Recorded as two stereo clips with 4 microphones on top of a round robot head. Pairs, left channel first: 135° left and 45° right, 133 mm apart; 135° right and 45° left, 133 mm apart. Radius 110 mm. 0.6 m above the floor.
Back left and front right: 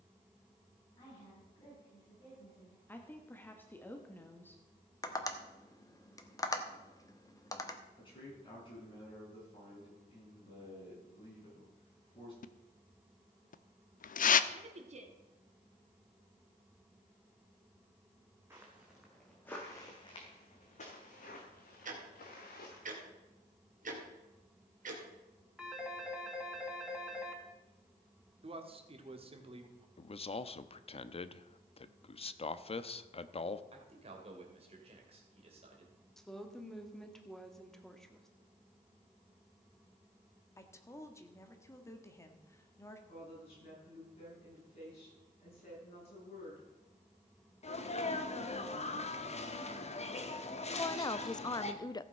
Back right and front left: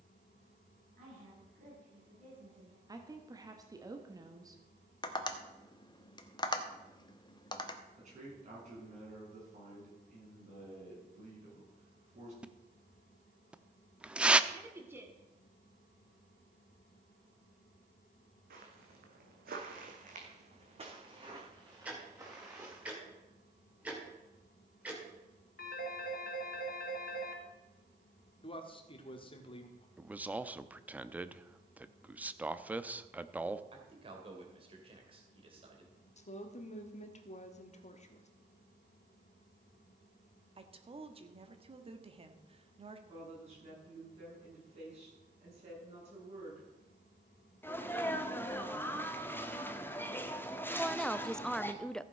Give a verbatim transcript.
I think perhaps the oak knows. A trip after never defined in the Leo. Force It was it was simply It was also pretended that Gustavus Adolf I think I'll go with Mister Jenks, he decided. Slow the movement was and tortuous. I told you never to allude to him, nor Brother the student looked Dirk in the face and said not a word. Cornell, his arm in Udo.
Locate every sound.
1.0 s a woman speaking: 75° left, 5 m
2.9 s a woman speaking: 75° left, 1.3 m
5.0 s tapping: 175° right, 1.4 m
8.0 s a man speaking: 80° left, 6.5 m
12.4 s a splash: 130° left, 0.6 m
14.5 s a woman speaking: 25° right, 1.9 m
18.5 s footsteps: 25° left, 2.5 m; by 22.9 s 120° left, 4.5 m
21.9 s ticking: 35° right, 2.5 m
25.6 s a phone ringing: 130° right, 3 m
28.4 s a man speaking: 85° right, 1.7 m
30.0 s a man speaking: 120° left, 0.7 m
33.7 s a man speaking: straight ahead, 2.5 m
36.2 s a woman speaking: 140° right, 1.6 m
40.6 s a woman speaking: 70° left, 1.5 m
43.1 s a woman speaking: 90° left, 8 m
47.6 s a sneeze: 155° left, 1.5 m
50.7 s a woman speaking: 145° left, 0.6 m